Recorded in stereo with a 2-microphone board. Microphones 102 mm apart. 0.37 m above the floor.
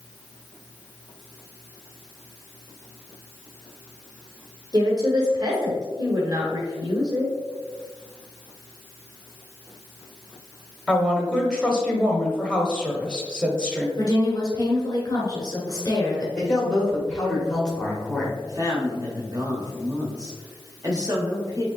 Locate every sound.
4.7 s a woman speaking: 40° right (ahead or behind), 1.1 m
10.9 s a woman speaking: 5° right (ahead or behind), 0.9 m
14.0 s a woman speaking: 35° left (ahead or behind), 1.6 m
16.4 s a man speaking: 10° left (ahead or behind), 1.6 m
18.4 s a woman speaking: 35° right (ahead or behind), 1.2 m